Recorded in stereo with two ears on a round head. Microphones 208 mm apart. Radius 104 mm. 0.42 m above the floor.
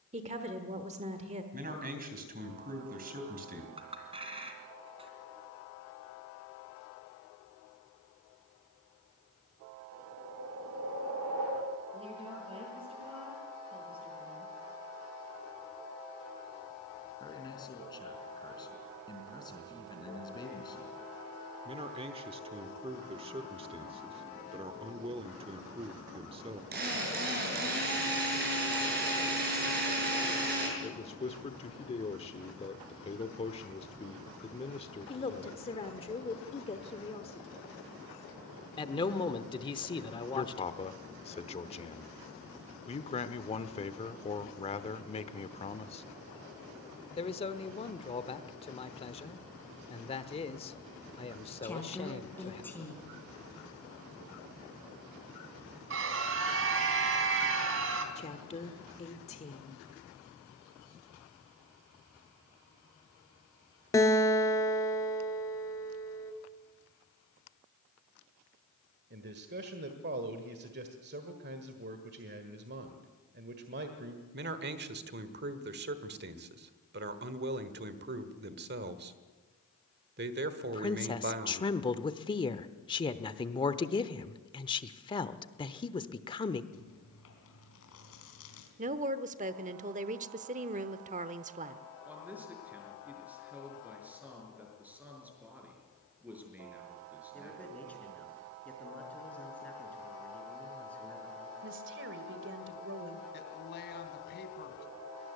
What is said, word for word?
He coveted what was not his. Men are anxious to improve their circumstance. Will your dog bite, Mister Claw? Called Mister Brown. Very nice little chap, Carson. Impressive even in his bathing suit. Men are anxious to improve their circumstances, but are unwilling to improve themselves. It was whispered to Hideyoshi that the fatal potion was to be administered. He looked at Sir Andrew with eager curiosity. At no moment did he see that I watched Dear Papa, said Georgiana, will you grant me one favor, or rather, make me a promise? There is only one drawback to my pleasure, and that is, I am so Chapter ashamed to have... Chapter eighteen. In the discussion that followed, he suggested several kinds of work which he had in his mind, and which might prove... Men are anxious to improve their circumstances, but are unwilling to improve themselves. They therefore remain bound. Princess trembled with fear. She had nothing more to give him, and she felt that he was becoming... No word was spoken until they reached the sitting room of Tarling's flat. On this account, it is held by some that the sun's body was made out of this. They were good-natured enough, yet the motto was unsettling to already the ones who have gone. Miss Terry began to grow in... It lay on the paper.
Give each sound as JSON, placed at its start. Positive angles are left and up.
{"t": 0.1, "sound": "a woman speaking", "side_deg": -30, "distance_m": 1.5}
{"t": 1.5, "sound": "a man speaking", "side_deg": -40, "distance_m": 3.5}
{"t": 3.8, "sound": "a clink", "side_deg": -25, "distance_m": 3.0}
{"t": 9.9, "sound": "a whoosh", "side_deg": -70, "distance_m": 6.5}
{"t": 11.9, "sound": "a woman speaking", "side_deg": -25, "distance_m": 9.0}
{"t": 17.2, "sound": "a man speaking", "side_deg": 20, "distance_m": 4.5}
{"t": 21.6, "sound": "a man speaking", "side_deg": -25, "distance_m": 1.1}
{"t": 26.7, "sound": "a drill", "side_deg": -40, "distance_m": 7.0}
{"t": 30.8, "sound": "a man speaking", "side_deg": 25, "distance_m": 1.1}
{"t": 35.1, "sound": "a woman speaking", "side_deg": 25, "distance_m": 1.2}
{"t": 38.8, "sound": "a man speaking", "side_deg": 20, "distance_m": 1.0}
{"t": 40.4, "sound": "a man speaking", "side_deg": 25, "distance_m": 0.9}
{"t": 47.2, "sound": "a man speaking", "side_deg": 25, "distance_m": 1.0}
{"t": 51.6, "sound": "a woman speaking", "side_deg": 10, "distance_m": 4.5}
{"t": 55.9, "sound": "a scream", "side_deg": -60, "distance_m": 4.0}
{"t": 58.1, "sound": "a woman speaking", "side_deg": 30, "distance_m": 1.5}
{"t": 63.9, "sound": "a guitar", "side_deg": 15, "distance_m": 1.8}
{"t": 69.1, "sound": "a man speaking", "side_deg": -45, "distance_m": 1.6}
{"t": 74.3, "sound": "a man speaking", "side_deg": -45, "distance_m": 1.4}
{"t": 80.6, "sound": "a woman speaking", "side_deg": 20, "distance_m": 0.9}
{"t": 86.7, "sound": "chewing", "side_deg": 65, "distance_m": 4.0}
{"t": 88.8, "sound": "a woman speaking", "side_deg": -30, "distance_m": 0.9}
{"t": 92.0, "sound": "a man speaking", "side_deg": -5, "distance_m": 5.5}
{"t": 97.3, "sound": "a man speaking", "side_deg": 5, "distance_m": 4.5}
{"t": 101.6, "sound": "a woman speaking", "side_deg": -50, "distance_m": 2.0}
{"t": 103.3, "sound": "a woman speaking", "side_deg": 45, "distance_m": 2.5}